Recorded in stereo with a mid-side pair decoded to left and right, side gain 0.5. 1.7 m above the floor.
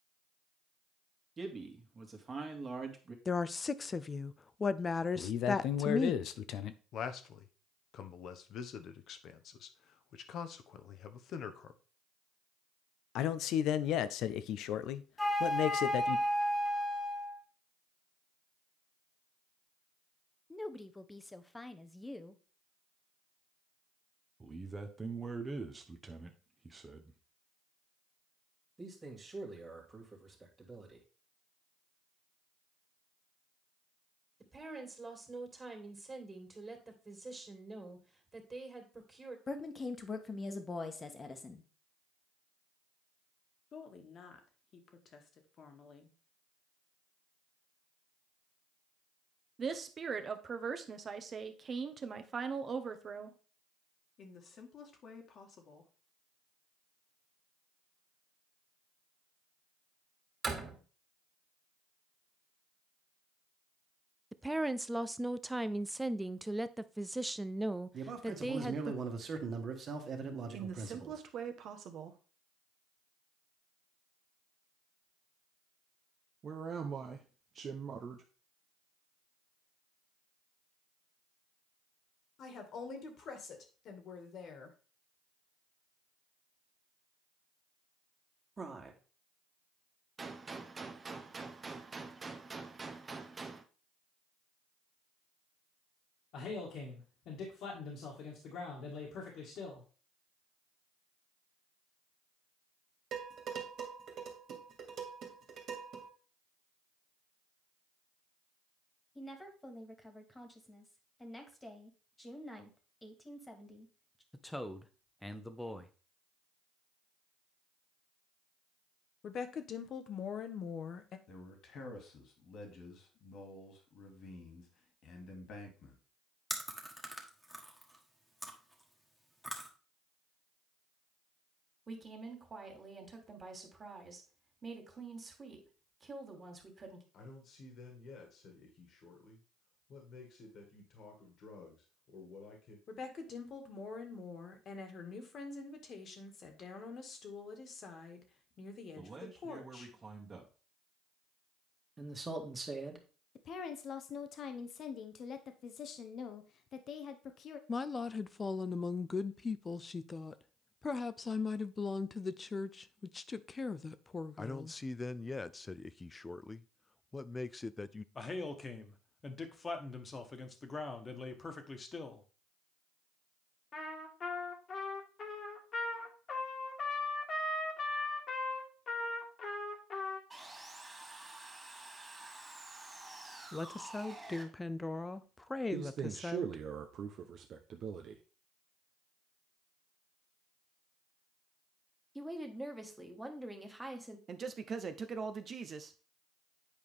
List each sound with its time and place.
1.4 s a man speaking: 30° right, 2 m
3.2 s a woman speaking: 30° left, 0.5 m
5.2 s a man speaking: 65° left, 0.7 m
6.9 s a man speaking: 60° left, 0.9 m
13.2 s a man speaking: 70° left, 0.5 m
15.2 s a flute: 15° left, 1.5 m
20.5 s a woman speaking: 15° left, 0.9 m
24.4 s a man speaking: 20° right, 1.0 m
28.8 s a man speaking: 15° right, 2.5 m
34.4 s a woman speaking: 25° right, 2.5 m
39.5 s a woman speaking: 30° left, 1.3 m
43.7 s a woman speaking: 50° left, 1.7 m
49.6 s a woman speaking: 40° right, 1.1 m
54.2 s a woman speaking: 55° left, 1.7 m
60.4 s a door slam: 30° right, 2.5 m
64.3 s a woman speaking: 5° right, 0.5 m
67.9 s a man speaking: 45° right, 1.8 m
70.5 s a woman speaking: 60° right, 1.3 m
76.4 s a woman speaking: 40° right, 0.8 m
82.4 s a woman speaking: 60° left, 2 m
88.6 s a woman speaking: 25° right, 2 m
90.2 s a gunshot: 25° right, 1.0 m
96.3 s a man speaking: 70° left, 2 m
103.1 s dishes clattering: 60° right, 2 m
109.2 s a woman speaking: 15° left, 1.9 m
114.3 s a man speaking: 5° left, 1.0 m
119.2 s a woman speaking: 55° left, 1.1 m
121.3 s a man speaking: 60° left, 2.5 m
126.5 s chewing: straight ahead, 1.6 m
131.9 s a woman speaking: 30° right, 2.5 m
137.1 s a man speaking: 55° left, 2.0 m
142.9 s a woman speaking: 50° left, 1.8 m
148.9 s a man speaking: 30° right, 1.9 m
152.0 s a man speaking: 20° right, 1.9 m
153.3 s a woman speaking: 55° left, 0.9 m
157.7 s a woman speaking: 30° left, 0.6 m
164.4 s a man speaking: 20° left, 0.5 m
168.2 s a man speaking: 30° left, 1.5 m
173.7 s a trumpet: 45° left, 1.7 m
180.3 s sawing: 10° right, 2.5 m
183.5 s a woman speaking: 20° left, 0.6 m
185.7 s a man speaking: 55° right, 0.8 m
192.2 s a woman speaking: 5° right, 1.6 m
194.3 s a man speaking: 40° right, 0.7 m